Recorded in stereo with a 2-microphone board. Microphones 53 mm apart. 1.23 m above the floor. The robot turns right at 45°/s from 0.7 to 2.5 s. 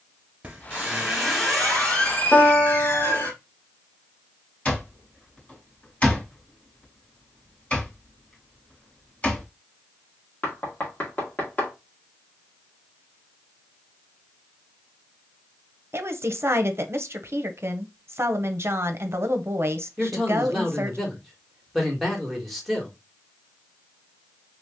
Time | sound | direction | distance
0.4 | a squeak | 25° right | 1.6 m
2.3 | a piano | 35° left (ahead or behind) | 1.0 m
4.7 | an alarm clock | 30° left (ahead or behind) | 2 m
10.4 | knocking | 35° left (ahead or behind) | 1.5 m
15.9 | a woman speaking | 50° right (ahead or behind) | 0.6 m
20.0 | a man speaking | centre (ahead or behind) | 1.3 m